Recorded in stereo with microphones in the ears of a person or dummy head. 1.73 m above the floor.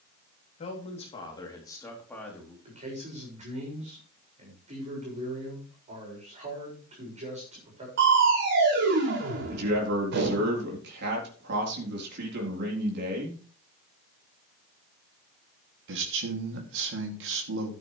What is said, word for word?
Feldman's father had stuck by the rule. The cases of dreams and fever delirium are hard to adjust to perfect. Did you ever observe a cat crossing the street on a rainy day? His chin sank slowly.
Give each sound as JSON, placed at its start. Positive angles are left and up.
{"t": 0.6, "sound": "a man speaking", "side_deg": 40, "distance_m": 3.0}
{"t": 2.6, "sound": "a man speaking", "side_deg": -35, "distance_m": 6.5}
{"t": 8.0, "sound": "crushing", "side_deg": -55, "distance_m": 3.0}
{"t": 9.5, "sound": "a man speaking", "side_deg": -65, "distance_m": 4.0}
{"t": 15.9, "sound": "a man speaking", "side_deg": -75, "distance_m": 2.5}